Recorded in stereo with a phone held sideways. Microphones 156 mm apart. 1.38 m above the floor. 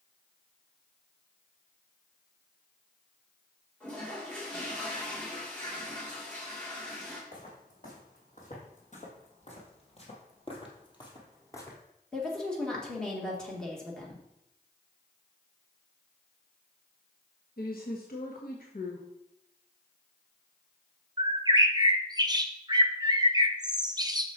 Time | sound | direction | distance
3.8 | a toilet flushing | 10° left (ahead or behind) | 3.5 m
7.3 | footsteps | 60° left (ahead or behind) | 4 m
12.1 | a woman speaking | 5° left (ahead or behind) | 2 m
17.6 | a woman speaking | 70° left (ahead or behind) | 1.4 m
21.2 | a bird | 25° right (ahead or behind) | 0.6 m